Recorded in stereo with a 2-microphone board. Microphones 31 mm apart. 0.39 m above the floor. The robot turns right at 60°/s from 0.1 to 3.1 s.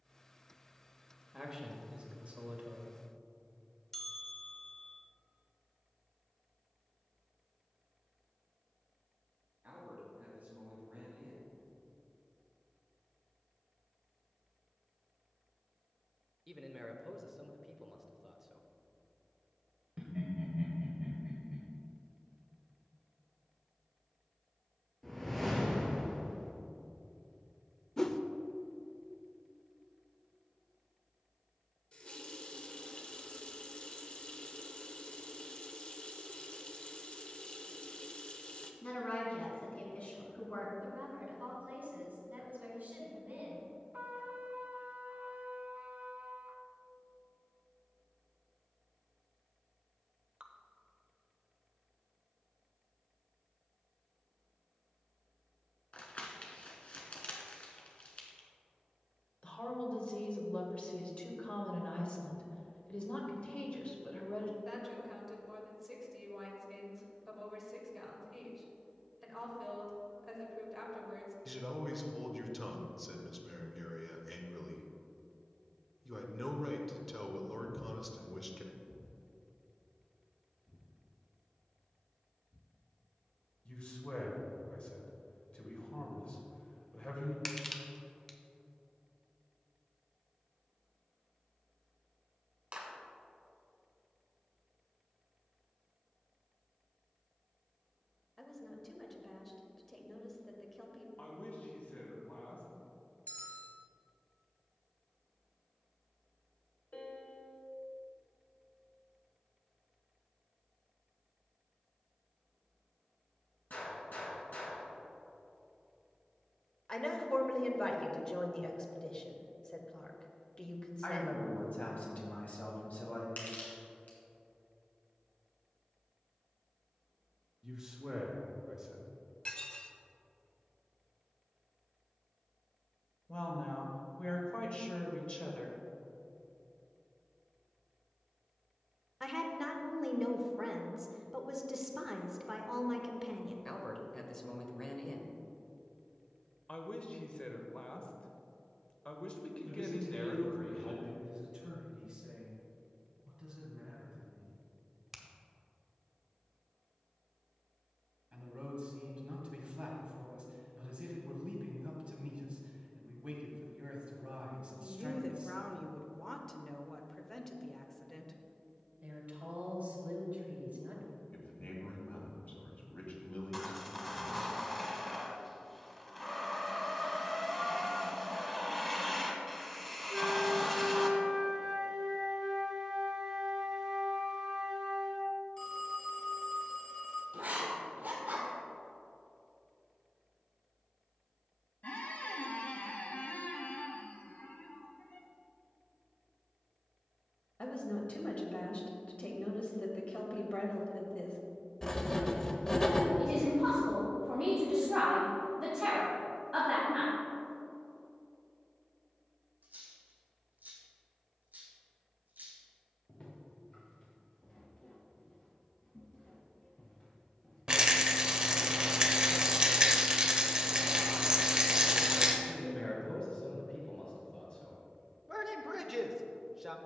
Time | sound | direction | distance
1.3 | a man speaking | 170° right | 1.2 m
3.9 | a bell | 10° left (ahead or behind) | 1.0 m
9.6 | a man speaking | 70° right (ahead or behind) | 2.5 m
16.5 | a man speaking | 10° right (ahead or behind) | 0.8 m
20.0 | laughter | 30° right (ahead or behind) | 1.8 m
25.0 | a whoosh | 10° left (ahead or behind) | 2.0 m
28.0 | a whoosh | 15° left (ahead or behind) | 0.5 m
31.9 | a running tap | 35° left (ahead or behind) | 0.8 m
38.8 | a woman speaking | 50° left (ahead or behind) | 3.5 m
40.8 | a woman speaking | 75° right (ahead or behind) | 2.5 m
43.9 | a trumpet | 65° right (ahead or behind) | 0.8 m
50.4 | dripping | 40° right (ahead or behind) | 0.7 m
55.9 | crumpling | 45° left (ahead or behind) | 1.2 m
59.4 | a woman speaking | 40° left (ahead or behind) | 1.6 m
64.7 | a woman speaking | 5° right (ahead or behind) | 1.9 m
71.5 | a man speaking | centre (ahead or behind) | 1.0 m
77.6 | breathing | 50° left (ahead or behind) | 1.8 m
83.7 | a man speaking | 45° left (ahead or behind) | 2 m
87.5 | crushing | 15° left (ahead or behind) | 0.8 m
92.7 | a clap | 45° right (ahead or behind) | 2 m
98.4 | a woman speaking | 5° left (ahead or behind) | 1.5 m
101.2 | a man speaking | 70° left (ahead or behind) | 2.5 m
103.3 | a bell | 55° left (ahead or behind) | 3.5 m
106.9 | a piano | 55° left (ahead or behind) | 1.3 m
113.7 | a gunshot | 80° left | 2.5 m
116.9 | a woman speaking | 25° left (ahead or behind) | 1.1 m
121.0 | a man speaking | 65° left (ahead or behind) | 2.5 m
123.4 | crushing | 70° left (ahead or behind) | 2 m
127.6 | a man speaking | 15° right (ahead or behind) | 1.2 m
129.4 | dishes clattering | 30° left (ahead or behind) | 0.7 m
133.3 | a woman speaking | 40° left (ahead or behind) | 1.7 m
139.2 | a woman speaking | 10° right (ahead or behind) | 0.9 m
143.7 | a man speaking | 20° left (ahead or behind) | 1.3 m
146.7 | a man speaking | 40° left (ahead or behind) | 1.0 m
149.6 | a man speaking | 30° left (ahead or behind) | 3 m
151.2 | a man speaking | 25° right (ahead or behind) | 3 m
155.1 | a finger snap | 5° right (ahead or behind) | 1.1 m
158.3 | a man speaking | 40° right (ahead or behind) | 2 m
164.8 | a woman speaking | 15° left (ahead or behind) | 0.9 m
169.0 | a woman speaking | 60° right (ahead or behind) | 2 m
171.3 | a man speaking | 60° left (ahead or behind) | 2 m
173.5 | sawing | 5° left (ahead or behind) | 1.3 m
180.1 | a flute | 15° right (ahead or behind) | 1.1 m
185.6 | a phone ringing | 20° left (ahead or behind) | 2 m
187.3 | writing | 80° right | 2 m
191.8 | a squeak | 65° left (ahead or behind) | 1.0 m
197.6 | a woman speaking | 50° left (ahead or behind) | 1.8 m
201.8 | writing | 20° left (ahead or behind) | 0.9 m
203.2 | a woman speaking | 20° right (ahead or behind) | 2.5 m
209.6 | a dropped coin | 70° right (ahead or behind) | 2 m
213.1 | footsteps | 40° left (ahead or behind) | 3 m
217.7 | a rattle | 30° right (ahead or behind) | 1.0 m
222.4 | a man speaking | 35° left (ahead or behind) | 2.5 m
225.3 | a man speaking | 10° right (ahead or behind) | 0.8 m